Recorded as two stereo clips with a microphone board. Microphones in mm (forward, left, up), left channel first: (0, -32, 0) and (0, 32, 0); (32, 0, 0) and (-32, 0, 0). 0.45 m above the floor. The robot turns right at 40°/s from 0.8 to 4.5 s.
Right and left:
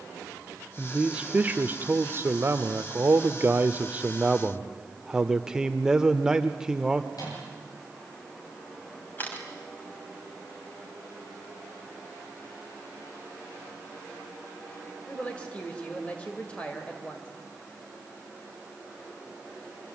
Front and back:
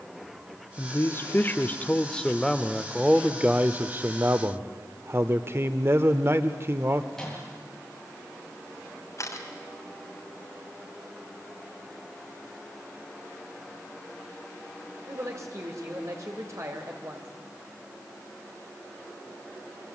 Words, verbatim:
And these fishers told Sir Lamorak all the guise of Sir Nabon, how there came never knight of King Arthur. We will excuse you and let you retire at once.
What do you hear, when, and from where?
0.8 s a man speaking: 15° left, 1.1 m; by 7.0 s 165° left, 1.1 m
7.1 s a microwave: 85° right, 9 m
9.2 s a camera shutter: 30° right, 3 m
15.1 s a woman speaking: 160° right, 2.5 m